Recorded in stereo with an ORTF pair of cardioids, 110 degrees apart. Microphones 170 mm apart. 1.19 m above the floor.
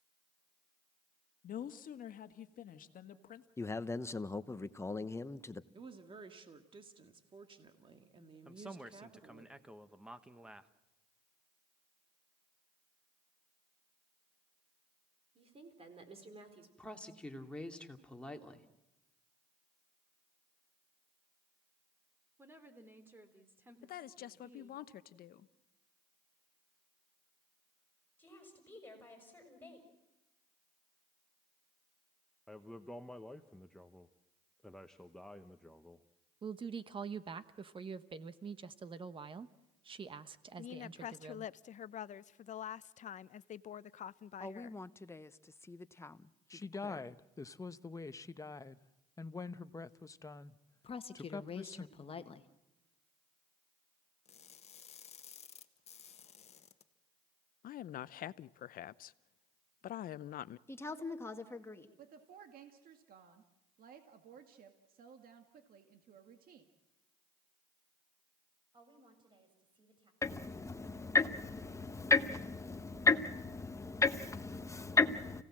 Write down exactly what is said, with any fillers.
No sooner had he finished than the prince... You have then some hope of recalling him to the... It was a very short distance, fortunately, and the From somewhere seemed to come an echo of a mocking laugh. You think, then, that Mister Matthews... Prosecutor raised her politely. Whatever the nature of these tempests... But that is just what we want her to do. She has to be there by a certain date. I have lived all my life in the jungle, and I shall die in the jungle. Will Duty call you back before you have been with me just a little while? She asked as Nina they entered the room. Nina pressed her lips to her brother's for the last time as they bore the coffin by all her. All we want today is to see the town. She declared. died. This was the way she died. And when her breath was done... Prosecutor raised her politely. I am not happy, perhaps, but I am not... She tells him the cause of her grief. With the four gangsters gone, life aboard ship settled down quickly into a routine. All we want today is to see the town.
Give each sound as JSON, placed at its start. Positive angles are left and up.
{"t": 1.4, "sound": "a woman speaking", "azimuth_deg": 55, "distance_m": 1.6}
{"t": 3.6, "sound": "a man speaking", "azimuth_deg": 15, "distance_m": 0.9}
{"t": 5.8, "sound": "a woman speaking", "azimuth_deg": -30, "distance_m": 2.0}
{"t": 8.4, "sound": "a man speaking", "azimuth_deg": -5, "distance_m": 1.4}
{"t": 15.3, "sound": "a woman speaking", "azimuth_deg": -35, "distance_m": 4.5}
{"t": 16.8, "sound": "a woman speaking", "azimuth_deg": 5, "distance_m": 2.5}
{"t": 22.4, "sound": "a woman speaking", "azimuth_deg": -15, "distance_m": 3.0}
{"t": 23.8, "sound": "a woman speaking", "azimuth_deg": 65, "distance_m": 1.1}
{"t": 28.2, "sound": "a woman speaking", "azimuth_deg": 10, "distance_m": 6.0}
{"t": 32.5, "sound": "a man speaking", "azimuth_deg": 5, "distance_m": 1.0}
{"t": 36.4, "sound": "a woman speaking", "azimuth_deg": -30, "distance_m": 1.1}
{"t": 40.6, "sound": "a woman speaking", "azimuth_deg": 45, "distance_m": 0.7}
{"t": 44.4, "sound": "a woman speaking", "azimuth_deg": 15, "distance_m": 0.8}
{"t": 46.5, "sound": "a woman speaking", "azimuth_deg": 20, "distance_m": 0.9}
{"t": 50.8, "sound": "a woman speaking", "azimuth_deg": 35, "distance_m": 1.7}
{"t": 54.2, "sound": "crushing", "azimuth_deg": 40, "distance_m": 1.6}
{"t": 57.6, "sound": "a woman speaking", "azimuth_deg": 60, "distance_m": 0.7}
{"t": 60.7, "sound": "a woman speaking", "azimuth_deg": 15, "distance_m": 2.0}
{"t": 62.0, "sound": "a woman speaking", "azimuth_deg": -60, "distance_m": 2.0}
{"t": 68.7, "sound": "a woman speaking", "azimuth_deg": -30, "distance_m": 6.5}
{"t": 70.2, "sound": "ticking", "azimuth_deg": 15, "distance_m": 1.0}